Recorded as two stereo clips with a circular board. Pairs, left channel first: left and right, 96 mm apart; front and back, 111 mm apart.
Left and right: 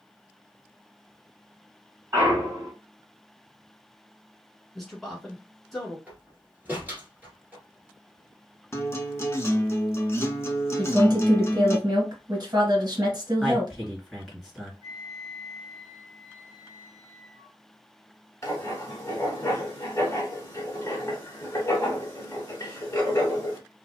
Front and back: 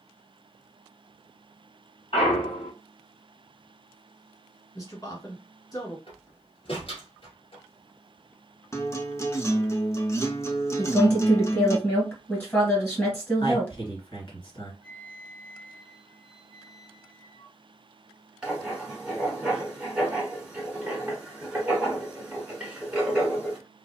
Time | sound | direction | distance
2.1 | a clunk | 30° right | 1.4 m
4.8 | a man speaking | 5° left | 1.2 m
6.1 | a door slam | 20° right | 1.4 m
8.7 | a guitar | 45° left | 0.5 m
10.8 | a woman speaking | 65° right | 1.9 m
13.4 | a man speaking | straight ahead | 2 m
14.8 | a flute | 40° right | 1.3 m
18.4 | writing | 105° left | 1.3 m